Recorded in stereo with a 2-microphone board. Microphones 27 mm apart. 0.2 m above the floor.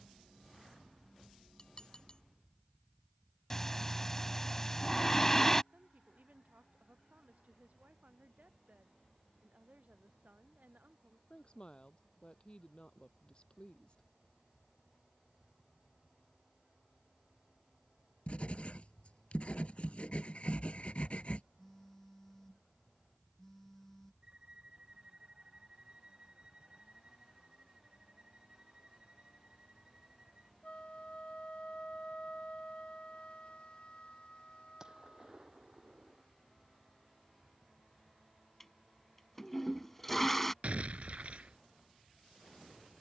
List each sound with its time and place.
1.6 s dishes clattering: 30° left (ahead or behind)
3.5 s breathing: 15° left (ahead or behind)
5.7 s a woman speaking: 70° right (ahead or behind)
11.3 s a woman speaking: 35° left (ahead or behind)
18.3 s writing: 50° left (ahead or behind)
21.6 s a phone buzzing: 15° left (ahead or behind)
24.2 s a violin: 30° right (ahead or behind)
30.6 s a flute: 45° left (ahead or behind)
34.8 s a gunshot: 25° right (ahead or behind)
38.6 s a toilet flushing: 10° left (ahead or behind)
40.6 s an explosion: 55° right (ahead or behind)